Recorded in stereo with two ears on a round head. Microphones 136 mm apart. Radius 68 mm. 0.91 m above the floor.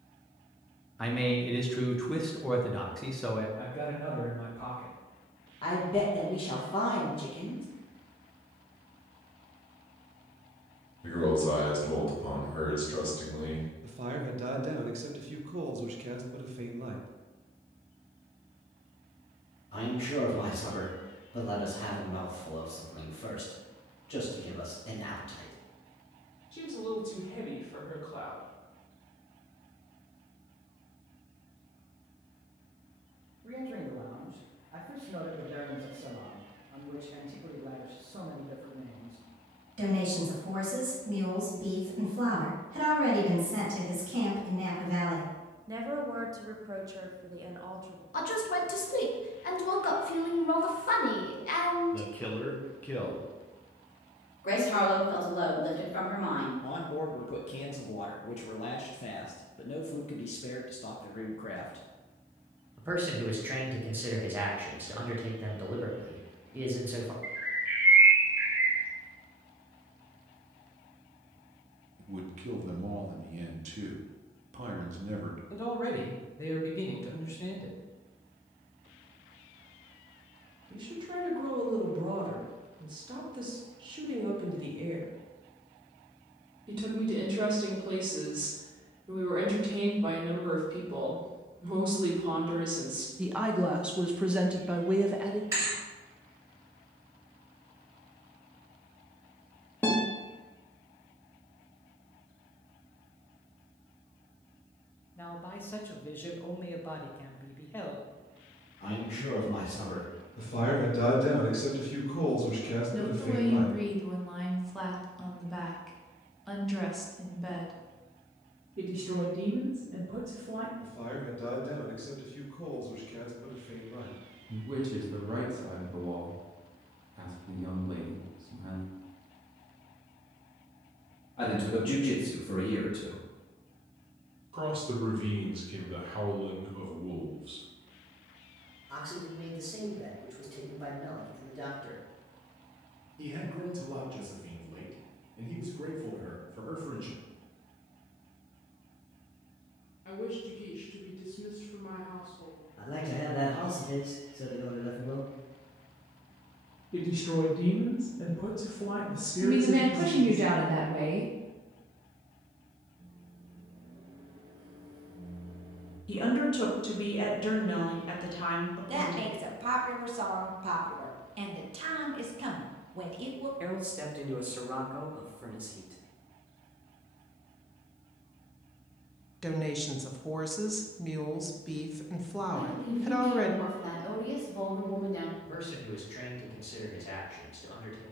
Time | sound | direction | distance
1.0 | a man speaking | 5° left (ahead or behind) | 0.7 m
3.6 | a man speaking | 15° left (ahead or behind) | 1.1 m
5.6 | a woman speaking | 35° left (ahead or behind) | 1.0 m
11.0 | a man speaking | 35° left (ahead or behind) | 1.6 m
13.8 | a man speaking | 45° right (ahead or behind) | 0.6 m
19.7 | a man speaking | 40° left (ahead or behind) | 1.9 m
26.5 | a woman speaking | 35° left (ahead or behind) | 2 m
33.4 | a man speaking | 45° right (ahead or behind) | 0.8 m
39.8 | a woman speaking | 50° right (ahead or behind) | 2 m
45.7 | a woman speaking | 25° right (ahead or behind) | 0.6 m
48.1 | a woman speaking | 55° left (ahead or behind) | 0.8 m
51.9 | a man speaking | 10° left (ahead or behind) | 0.7 m
54.4 | a woman speaking | 50° left (ahead or behind) | 2 m
56.6 | a man speaking | 45° left (ahead or behind) | 0.5 m
62.8 | a man speaking | 15° right (ahead or behind) | 0.9 m
67.2 | a bird | 10° right (ahead or behind) | 0.9 m
72.0 | a man speaking | 50° right (ahead or behind) | 0.8 m
75.5 | a man speaking | 20° left (ahead or behind) | 0.8 m
80.7 | a woman speaking | 30° right (ahead or behind) | 1.1 m
86.7 | a woman speaking | 30° right (ahead or behind) | 1.9 m
93.2 | a woman speaking | 5° right (ahead or behind) | 0.5 m
95.5 | a thud | 20° right (ahead or behind) | 2 m
99.8 | a guitar | 10° left (ahead or behind) | 1.0 m
105.2 | a man speaking | 15° left (ahead or behind) | 0.7 m
108.8 | a man speaking | 45° left (ahead or behind) | 1.2 m
110.4 | a man speaking | 65° left (ahead or behind) | 2.0 m
112.9 | a woman speaking | centre (ahead or behind) | 0.8 m
118.8 | a woman speaking | 50° right (ahead or behind) | 1.2 m
120.8 | a man speaking | 10° left (ahead or behind) | 1.3 m
124.5 | a man speaking | 30° right (ahead or behind) | 1.0 m
131.4 | a man speaking | 35° left (ahead or behind) | 0.9 m
134.5 | a man speaking | 35° right (ahead or behind) | 1.0 m
138.9 | a man speaking | 10° right (ahead or behind) | 1.5 m
143.2 | a man speaking | 30° right (ahead or behind) | 1.6 m
150.1 | a woman speaking | 50° left (ahead or behind) | 0.8 m
152.8 | a man speaking | 30° left (ahead or behind) | 0.8 m
156.9 | a woman speaking | 25° left (ahead or behind) | 0.9 m
159.4 | a woman speaking | 55° right (ahead or behind) | 0.6 m
163.0 | a microwave | 30° right (ahead or behind) | 0.6 m
166.1 | a woman speaking | 30° left (ahead or behind) | 1.1 m
168.9 | a woman speaking | 40° right (ahead or behind) | 0.8 m
173.6 | a man speaking | 10° right (ahead or behind) | 0.9 m
179.4 | a woman speaking | centre (ahead or behind) | 0.5 m
182.5 | a woman speaking | 20° left (ahead or behind) | 1.3 m
185.4 | a man speaking | 45° left (ahead or behind) | 1.3 m